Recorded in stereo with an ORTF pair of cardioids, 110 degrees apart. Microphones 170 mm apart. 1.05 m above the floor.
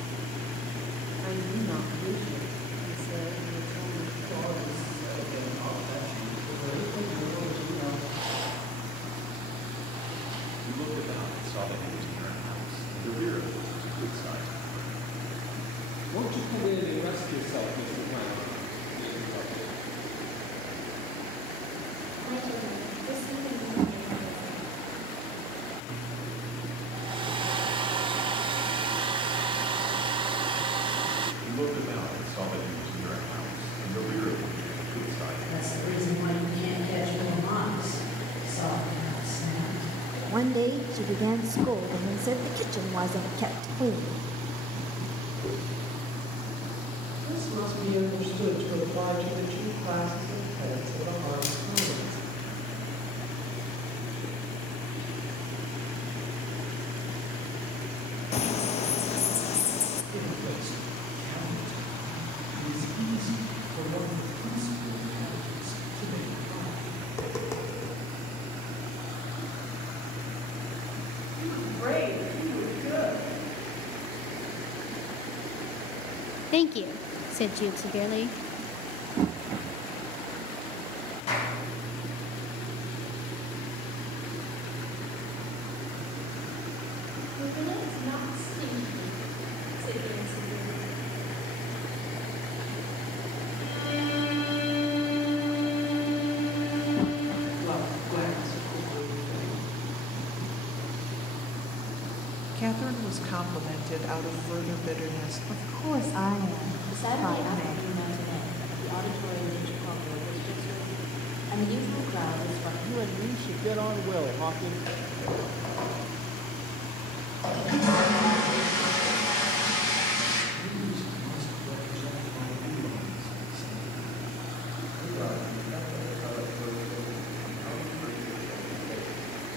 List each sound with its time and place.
1.2 s a woman speaking: 15° right, 2.5 m
4.2 s a man speaking: 55° right, 4 m
6.5 s a man speaking: 35° left, 6.5 m
8.1 s a rattle: 30° right, 3.5 m
10.7 s a man speaking: 30° right, 2.5 m
16.1 s a man speaking: 65° left, 1.6 m
22.2 s a woman speaking: 45° right, 4 m
26.9 s a hair dryer: 30° right, 0.6 m
31.4 s a man speaking: 10° right, 4 m
35.5 s a woman speaking: 65° left, 5.5 m
40.3 s a woman speaking: 20° right, 1.1 m
45.4 s a dropped coin: 10° left, 5.5 m
47.2 s a woman speaking: 35° right, 4 m
51.4 s a camera shutter: 60° left, 2.5 m
58.3 s a bird: 40° left, 0.8 m
60.1 s a man speaking: 50° right, 6 m
67.0 s tapping: 15° left, 1.9 m
71.4 s a woman speaking: 10° left, 6 m
76.5 s a woman speaking: 40° left, 0.5 m
81.3 s a clap: 35° left, 7.5 m
87.4 s a woman speaking: 30° right, 3.5 m
93.6 s a violin: 40° left, 5 m
97.6 s a woman speaking: 45° left, 3.5 m
102.5 s a woman speaking: straight ahead, 1.5 m
105.5 s a woman speaking: 5° left, 1.5 m
106.9 s a woman speaking: 30° left, 2.5 m
112.8 s a man speaking: 25° right, 0.9 m
114.9 s a toilet flushing: 20° left, 4.5 m
120.5 s a man speaking: 5° right, 4 m
125.0 s a man speaking: 5° right, 6 m